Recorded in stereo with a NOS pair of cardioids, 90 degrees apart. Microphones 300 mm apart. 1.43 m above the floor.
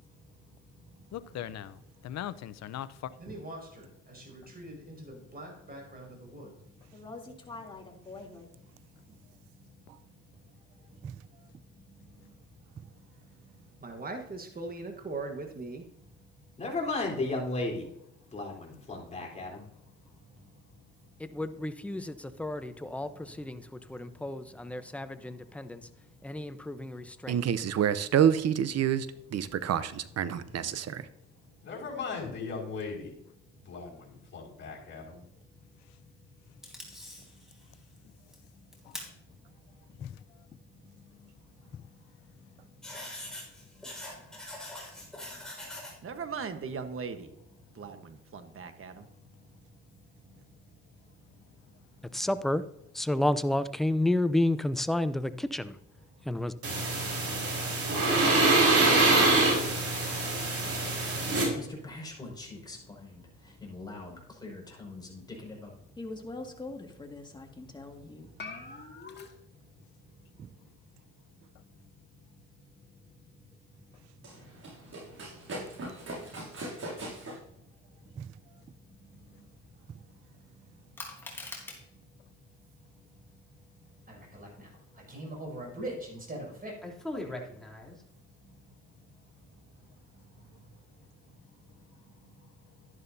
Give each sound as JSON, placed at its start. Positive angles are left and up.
{"t": 1.1, "sound": "a man speaking", "azimuth_deg": 70, "distance_m": 0.7}
{"t": 3.2, "sound": "a man speaking", "azimuth_deg": -35, "distance_m": 5.5}
{"t": 6.9, "sound": "a woman speaking", "azimuth_deg": 15, "distance_m": 3.0}
{"t": 13.8, "sound": "a man speaking", "azimuth_deg": -30, "distance_m": 1.4}
{"t": 16.6, "sound": "a man speaking", "azimuth_deg": 25, "distance_m": 4.0}
{"t": 21.2, "sound": "a man speaking", "azimuth_deg": 5, "distance_m": 0.9}
{"t": 27.3, "sound": "a man speaking", "azimuth_deg": -60, "distance_m": 0.8}
{"t": 31.6, "sound": "a man speaking", "azimuth_deg": 40, "distance_m": 5.5}
{"t": 36.6, "sound": "tape being pulled", "azimuth_deg": 0, "distance_m": 3.5}
{"t": 42.8, "sound": "writing", "azimuth_deg": 0, "distance_m": 5.0}
{"t": 46.0, "sound": "a man speaking", "azimuth_deg": -50, "distance_m": 1.3}
{"t": 52.0, "sound": "a man speaking", "azimuth_deg": 0, "distance_m": 0.6}
{"t": 56.6, "sound": "breathing", "azimuth_deg": -55, "distance_m": 4.0}
{"t": 61.5, "sound": "a man speaking", "azimuth_deg": 15, "distance_m": 5.5}
{"t": 66.0, "sound": "a woman speaking", "azimuth_deg": 15, "distance_m": 2.0}
{"t": 68.4, "sound": "a bell", "azimuth_deg": 40, "distance_m": 2.0}
{"t": 74.2, "sound": "running footsteps", "azimuth_deg": -55, "distance_m": 6.0}
{"t": 81.0, "sound": "crushing", "azimuth_deg": 10, "distance_m": 3.5}
{"t": 84.1, "sound": "a man speaking", "azimuth_deg": -30, "distance_m": 7.0}
{"t": 86.8, "sound": "a man speaking", "azimuth_deg": 0, "distance_m": 3.0}